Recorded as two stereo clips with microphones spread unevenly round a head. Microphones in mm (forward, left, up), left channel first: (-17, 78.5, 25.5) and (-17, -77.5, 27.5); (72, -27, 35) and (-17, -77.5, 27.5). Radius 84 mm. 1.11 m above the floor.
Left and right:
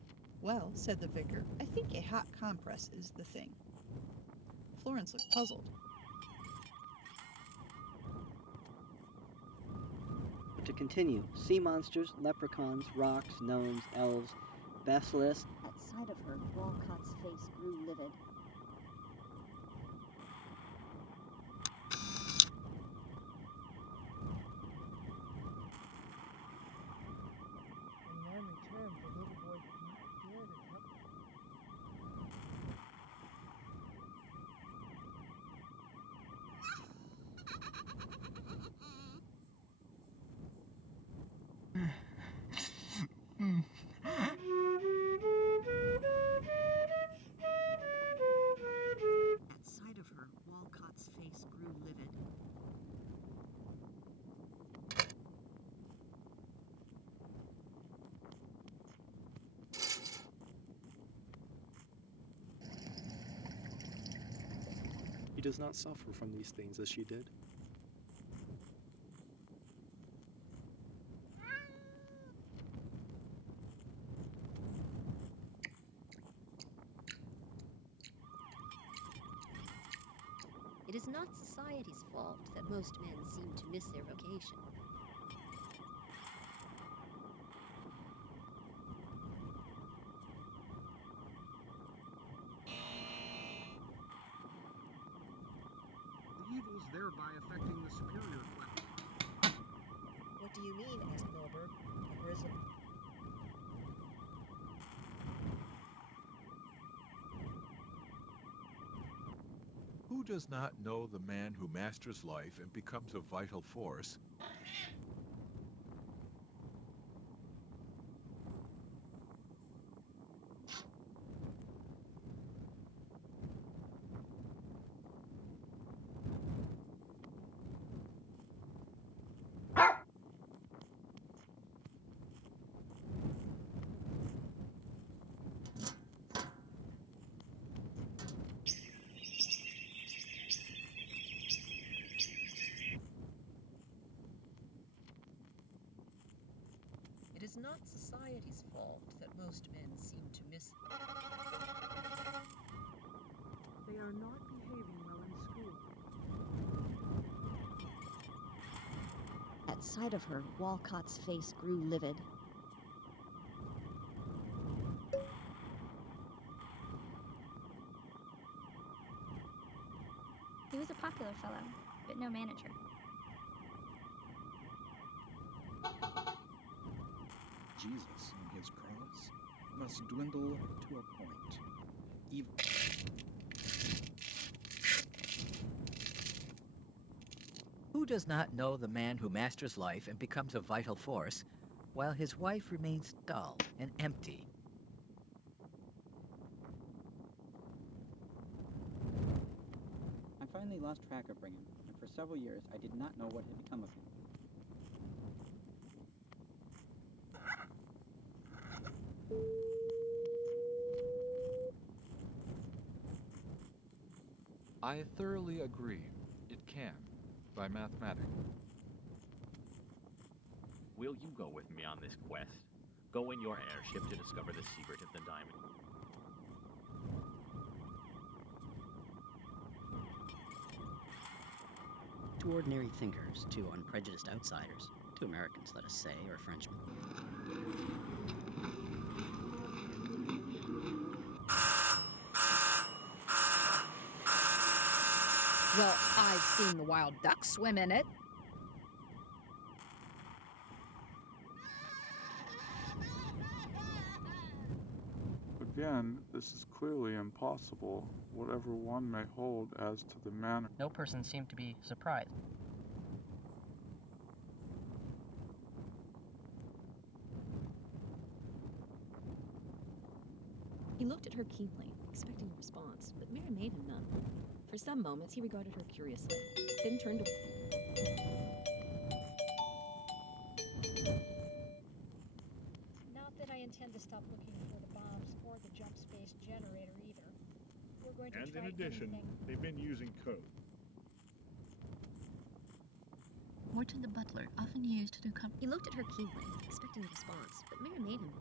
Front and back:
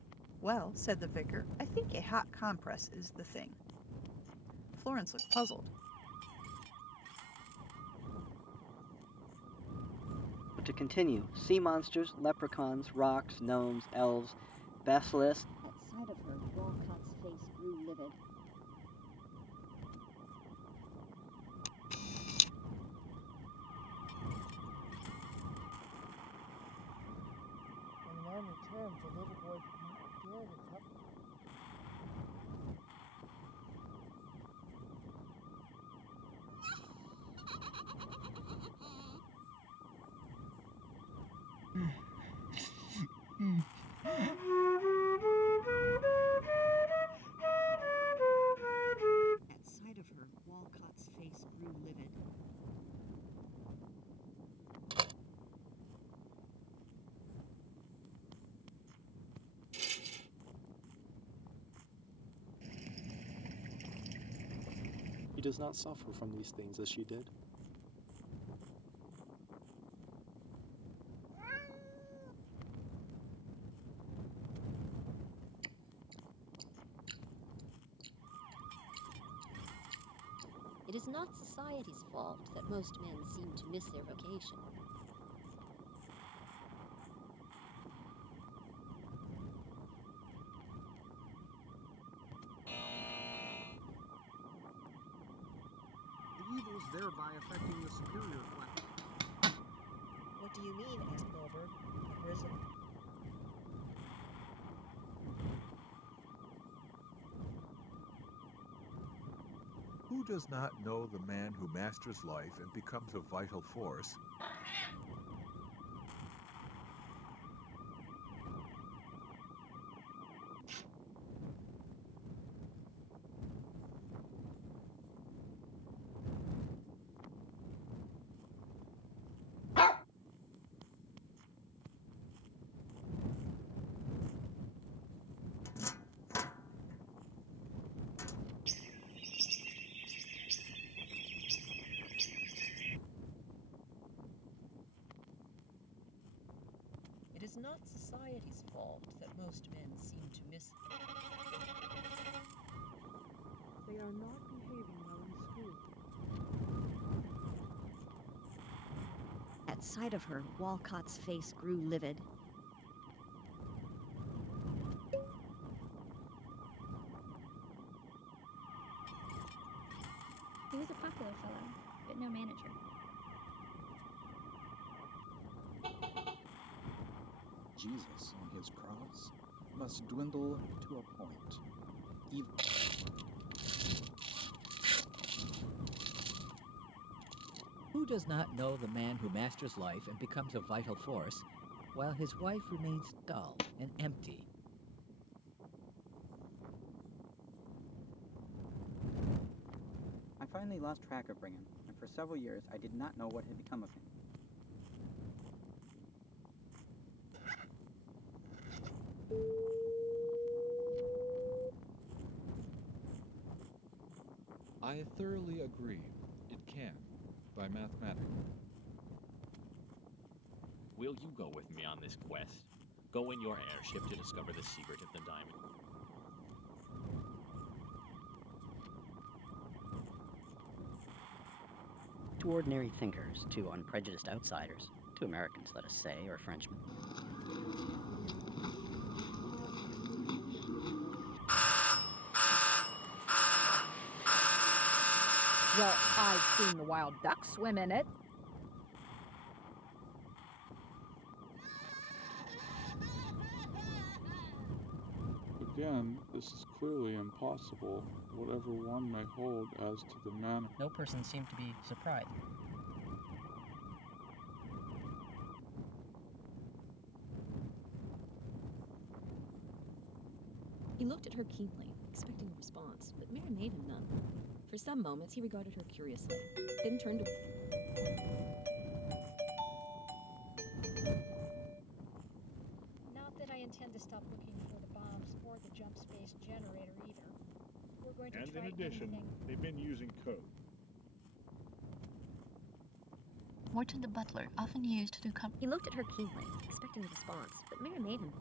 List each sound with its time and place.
0.4 s a woman speaking: 40° right
5.2 s a bell: 150° right
10.6 s a man speaking: 45° right
15.6 s a woman speaking: 155° left
21.6 s a camera shutter: 80° left
28.1 s a woman speaking: 95° right
36.5 s laughter: 115° right
41.8 s crying: 175° right
44.0 s a flute: 40° right
49.5 s a woman speaking: 70° left
54.9 s a door slam: 115° right
59.7 s a rattle: 160° right
62.6 s dripping: 155° right
65.4 s a man speaking: 115° right
71.3 s a cat meowing: 90° right
75.6 s dripping: 110° right
80.9 s a woman speaking: 120° right
92.7 s a buzzer: 40° right
96.4 s a man speaking: 95° right
98.8 s a zipper: 140° right
100.4 s a woman speaking: 45° left
110.1 s a man speaking: straight ahead
114.4 s a cat meowing: 40° right
120.7 s tearing paper: 155° right
129.8 s a dog barking: 10° left
135.7 s a cupboard door: 25° right
138.7 s a bird: 140° right
147.3 s a woman speaking: 55° left
150.8 s a violin: 160° right
153.9 s a woman speaking: 65° left
159.7 s a woman speaking: 125° left
165.1 s a cowbell: 160° left
170.7 s a woman speaking: straight behind
175.8 s a car horn: 160° left
177.7 s a man speaking: 110° right
182.6 s crushing: 125° right
187.9 s a man speaking: straight behind
193.6 s a pop: 55° left
200.4 s a man speaking: 30° right
207.3 s a zipper: 165° right
209.3 s an alarm: 15° right
214.8 s a man speaking: 175° right
221.0 s a man speaking: 10° left
232.4 s a man speaking: 75° right
236.9 s chewing: 5° right
241.5 s a doorbell: 35° right
245.7 s a woman speaking: 130° left
251.6 s crying: 135° right
255.6 s a man speaking: 165° left
260.8 s a man speaking: 175° right
271.0 s a woman speaking: 140° right
276.3 s a doorbell: 140° left
283.1 s a woman speaking: 40° left
288.3 s a man speaking: 55° left
293.7 s a woman speaking: 65° right
295.6 s a woman speaking: 75° right